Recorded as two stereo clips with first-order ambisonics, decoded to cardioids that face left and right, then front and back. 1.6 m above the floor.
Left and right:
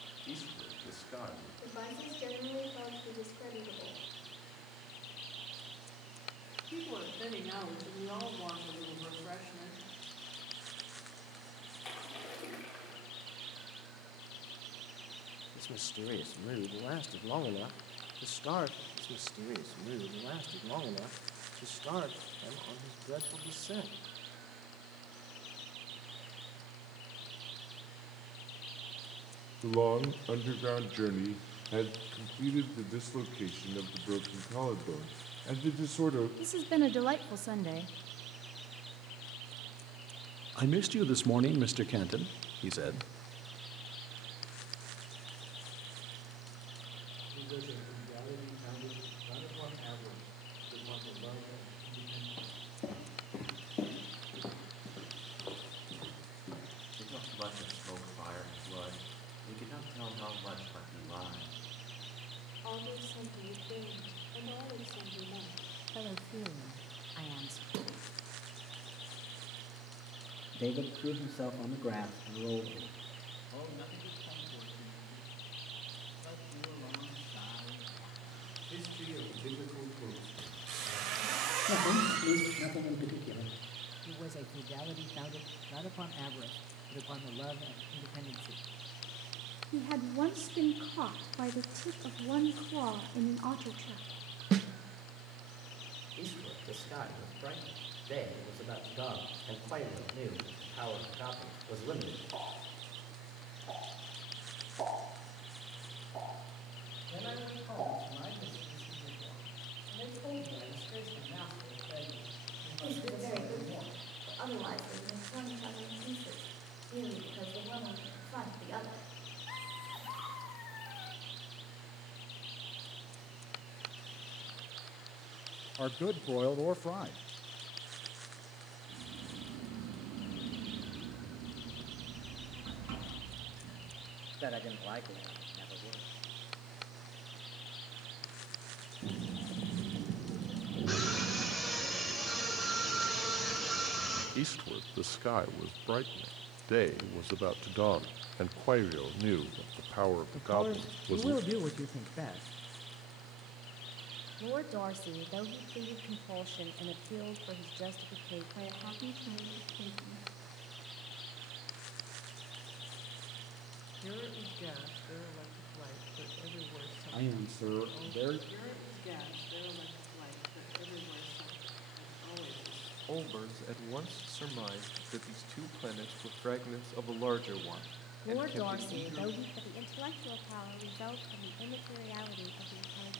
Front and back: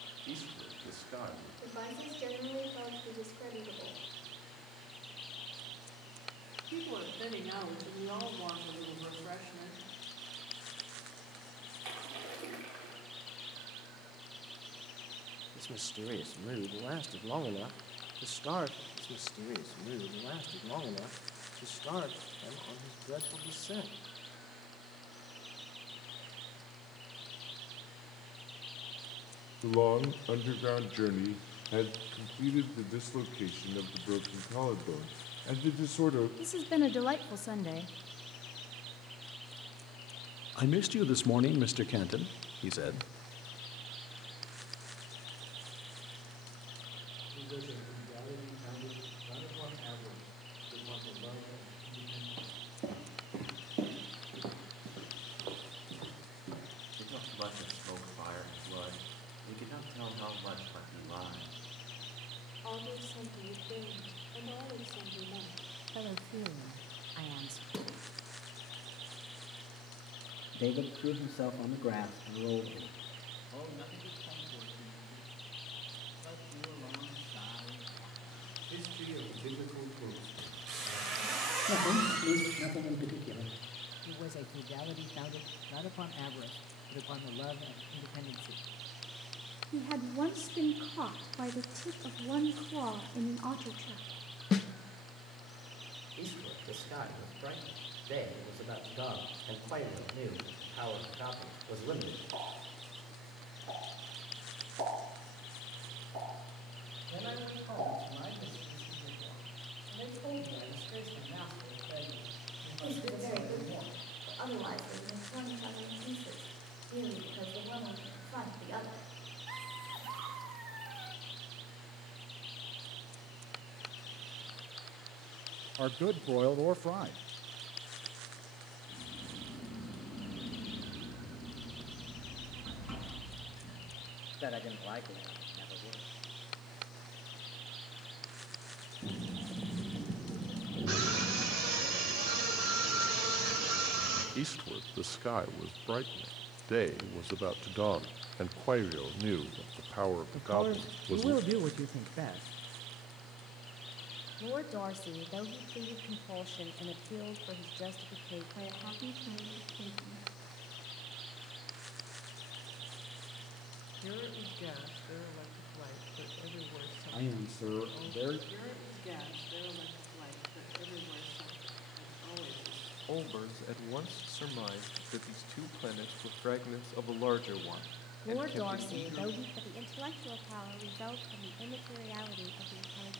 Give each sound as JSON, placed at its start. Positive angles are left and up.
{"t": 0.3, "sound": "a man speaking", "azimuth_deg": 150, "distance_m": 3.5}
{"t": 1.6, "sound": "a woman speaking", "azimuth_deg": 130, "distance_m": 5.5}
{"t": 6.7, "sound": "a woman speaking", "azimuth_deg": 175, "distance_m": 4.5}
{"t": 11.8, "sound": "a splash", "azimuth_deg": 145, "distance_m": 6.0}
{"t": 15.6, "sound": "a man speaking", "azimuth_deg": 100, "distance_m": 0.9}
{"t": 18.9, "sound": "a man speaking", "azimuth_deg": -55, "distance_m": 1.4}
{"t": 23.2, "sound": "a clink", "azimuth_deg": 90, "distance_m": 5.5}
{"t": 29.6, "sound": "a man speaking", "azimuth_deg": -25, "distance_m": 0.9}
{"t": 36.4, "sound": "a woman speaking", "azimuth_deg": -55, "distance_m": 0.9}
{"t": 40.5, "sound": "a man speaking", "azimuth_deg": -35, "distance_m": 0.8}
{"t": 47.3, "sound": "a man speaking", "azimuth_deg": -105, "distance_m": 5.5}
{"t": 52.4, "sound": "footsteps", "azimuth_deg": 125, "distance_m": 2.5}
{"t": 57.0, "sound": "a man speaking", "azimuth_deg": 175, "distance_m": 3.5}
{"t": 62.6, "sound": "a woman speaking", "azimuth_deg": 70, "distance_m": 4.0}
{"t": 66.0, "sound": "a woman speaking", "azimuth_deg": -170, "distance_m": 1.4}
{"t": 67.7, "sound": "a thud", "azimuth_deg": -100, "distance_m": 3.5}
{"t": 70.5, "sound": "a man speaking", "azimuth_deg": 15, "distance_m": 1.4}
{"t": 73.5, "sound": "a man speaking", "azimuth_deg": 80, "distance_m": 3.0}
{"t": 78.7, "sound": "a man speaking", "azimuth_deg": -165, "distance_m": 5.5}
{"t": 80.4, "sound": "a squeak", "azimuth_deg": -130, "distance_m": 4.0}
{"t": 81.7, "sound": "a man speaking", "azimuth_deg": 60, "distance_m": 4.5}
{"t": 84.0, "sound": "a man speaking", "azimuth_deg": 0, "distance_m": 1.2}
{"t": 89.7, "sound": "a woman speaking", "azimuth_deg": -110, "distance_m": 1.2}
{"t": 94.5, "sound": "a snare drum", "azimuth_deg": -45, "distance_m": 1.0}
{"t": 96.2, "sound": "a man speaking", "azimuth_deg": -145, "distance_m": 5.0}
{"t": 102.3, "sound": "a pop", "azimuth_deg": -165, "distance_m": 10.0}
{"t": 107.1, "sound": "a man speaking", "azimuth_deg": 150, "distance_m": 8.0}
{"t": 112.8, "sound": "a woman speaking", "azimuth_deg": -150, "distance_m": 7.0}
{"t": 119.5, "sound": "laughter", "azimuth_deg": 130, "distance_m": 3.5}
{"t": 125.8, "sound": "a man speaking", "azimuth_deg": 160, "distance_m": 0.5}
{"t": 128.9, "sound": "a sliding door", "azimuth_deg": -100, "distance_m": 7.0}
{"t": 134.4, "sound": "a man speaking", "azimuth_deg": -50, "distance_m": 1.7}
{"t": 139.0, "sound": "breathing", "azimuth_deg": -105, "distance_m": 1.1}
{"t": 140.9, "sound": "a scream", "azimuth_deg": 175, "distance_m": 8.0}
{"t": 144.3, "sound": "a man speaking", "azimuth_deg": -110, "distance_m": 0.6}
{"t": 150.3, "sound": "a man speaking", "azimuth_deg": 165, "distance_m": 0.8}
{"t": 154.4, "sound": "a woman speaking", "azimuth_deg": -60, "distance_m": 1.4}
{"t": 158.6, "sound": "a woman speaking", "azimuth_deg": -115, "distance_m": 2.5}
{"t": 164.0, "sound": "a woman speaking", "azimuth_deg": 20, "distance_m": 1.8}
{"t": 167.1, "sound": "a man speaking", "azimuth_deg": -65, "distance_m": 1.1}
{"t": 168.5, "sound": "a woman speaking", "azimuth_deg": 80, "distance_m": 4.5}
{"t": 173.1, "sound": "a man speaking", "azimuth_deg": -20, "distance_m": 1.2}
{"t": 178.2, "sound": "a woman speaking", "azimuth_deg": 75, "distance_m": 1.9}
{"t": 179.6, "sound": "a woman speaking", "azimuth_deg": 95, "distance_m": 1.2}